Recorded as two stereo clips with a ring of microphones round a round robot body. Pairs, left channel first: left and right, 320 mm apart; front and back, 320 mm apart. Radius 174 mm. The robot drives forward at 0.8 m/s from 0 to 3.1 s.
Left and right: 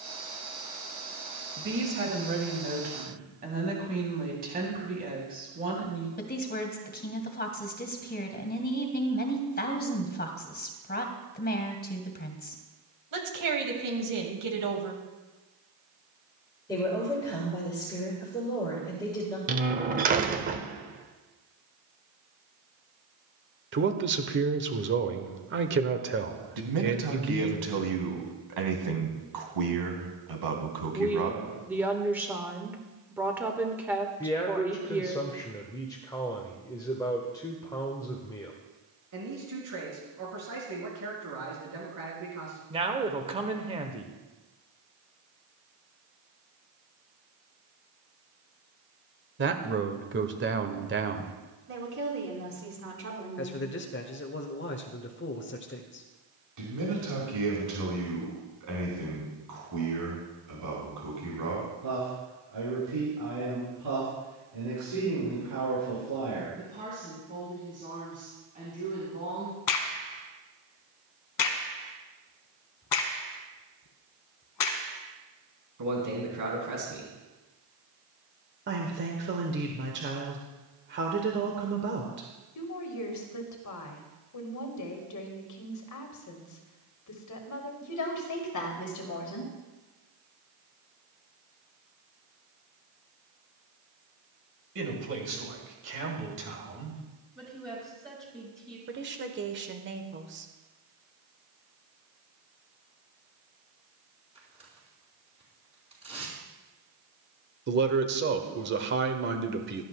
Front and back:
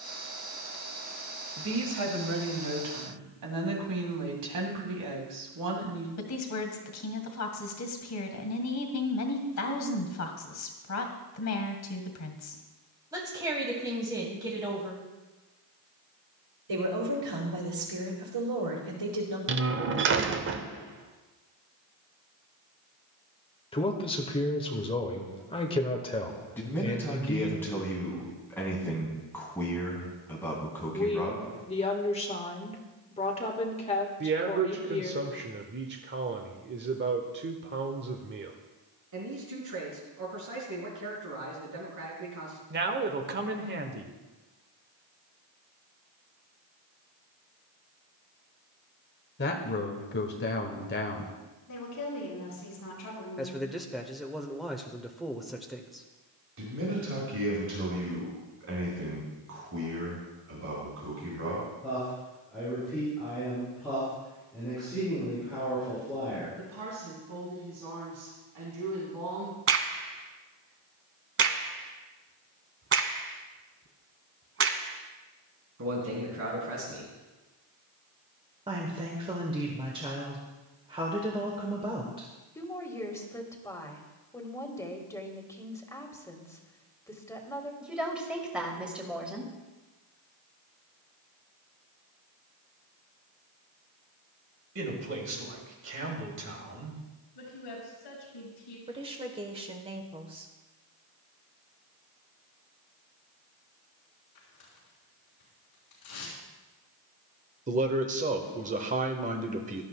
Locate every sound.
1.6 s a woman speaking: 135° right, 2 m; by 6.1 s 155° right, 3 m
6.2 s a woman speaking: 30° left, 2 m
13.1 s a woman speaking: 100° right, 2.5 m
16.7 s a woman speaking: 170° left, 6 m
19.5 s a door slam: 145° right, 0.7 m
23.7 s a man speaking: 65° right, 1.1 m
26.6 s a man speaking: 85° right, 2.5 m
30.9 s a woman speaking: 15° right, 1.4 m
34.2 s a man speaking: 160° left, 0.9 m
39.1 s a man speaking: 135° right, 4 m
42.7 s a man speaking: 150° right, 1.1 m
49.4 s a man speaking: 50° right, 1.3 m
51.7 s a woman speaking: 45° right, 4.5 m
53.4 s a man speaking: 90° left, 1.0 m
56.6 s a man speaking: 125° right, 4.5 m
61.8 s a man speaking: 90° right, 6 m
66.6 s a woman speaking: 160° right, 3.5 m
69.7 s a crack: 130° left, 1.3 m
75.8 s a man speaking: 130° right, 3 m
78.7 s a woman speaking: 115° right, 1.2 m
82.5 s a woman speaking: 80° left, 1.9 m
87.8 s a woman speaking: 95° left, 1.8 m
94.8 s a man speaking: 135° right, 2.5 m
97.3 s a woman speaking: 10° right, 4.5 m
98.9 s a woman speaking: 115° right, 1.3 m
104.3 s tearing paper: 20° right, 4.5 m
107.7 s a man speaking: 125° right, 1.0 m